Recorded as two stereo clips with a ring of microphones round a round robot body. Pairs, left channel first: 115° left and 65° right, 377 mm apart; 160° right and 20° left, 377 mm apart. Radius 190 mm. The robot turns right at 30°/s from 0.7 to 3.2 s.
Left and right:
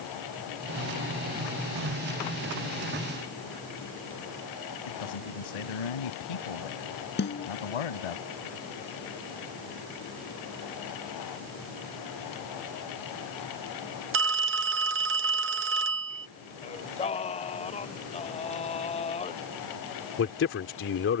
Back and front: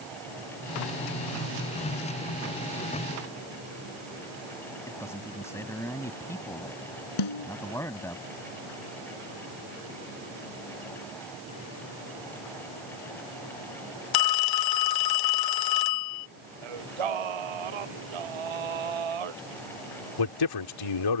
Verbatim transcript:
It doesn't even say there are any people there. Not a word about it. What difference do you notice?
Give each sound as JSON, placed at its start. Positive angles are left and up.
{"t": 4.9, "sound": "a man speaking", "azimuth_deg": 120}
{"t": 7.2, "sound": "a snare drum", "azimuth_deg": 175}
{"t": 14.1, "sound": "a phone ringing", "azimuth_deg": -125}
{"t": 16.6, "sound": "singing", "azimuth_deg": 40}
{"t": 20.2, "sound": "a man speaking", "azimuth_deg": 170}